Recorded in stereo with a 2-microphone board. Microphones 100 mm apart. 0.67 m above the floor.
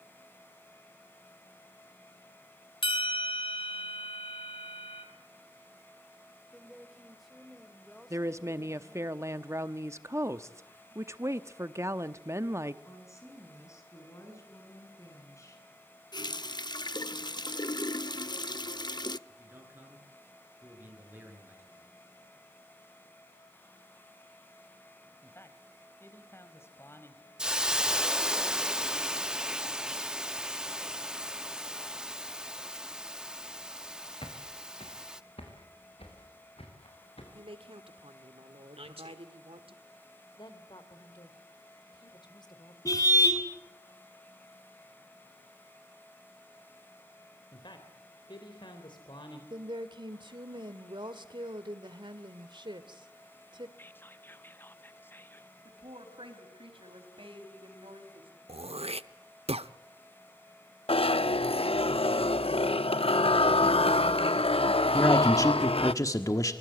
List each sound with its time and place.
2.8 s a bell: 60° left (ahead or behind), 3 m
6.5 s a woman speaking: centre (ahead or behind), 2.5 m
8.1 s a woman speaking: 30° right (ahead or behind), 0.9 m
12.8 s a woman speaking: 30° left (ahead or behind), 8 m
16.1 s a running tap: 45° left (ahead or behind), 0.6 m
19.3 s a man speaking: 20° right (ahead or behind), 8.5 m
25.2 s a man speaking: 25° left (ahead or behind), 3 m
27.4 s a hiss: 5° right (ahead or behind), 0.7 m
34.2 s footsteps: 65° left (ahead or behind), 5 m; by 37.2 s 75° left (ahead or behind), 8 m
37.3 s a woman speaking: 65° right (ahead or behind), 2 m
38.8 s a man speaking: 75° right (ahead or behind), 1.6 m
40.4 s a woman speaking: 45° left (ahead or behind), 3 m
42.9 s a car horn: 35° left (ahead or behind), 3 m
47.5 s a man speaking: 50° left (ahead or behind), 3.5 m
49.5 s a woman speaking: 50° right (ahead or behind), 1.9 m
53.8 s whispering: 20° left (ahead or behind), 0.7 m
55.6 s a woman speaking: 60° right (ahead or behind), 4.5 m
58.5 s throat clearing: 85° right, 0.7 m
60.9 s a zipper: 70° left (ahead or behind), 0.6 m
64.9 s a man speaking: 35° left (ahead or behind), 1.4 m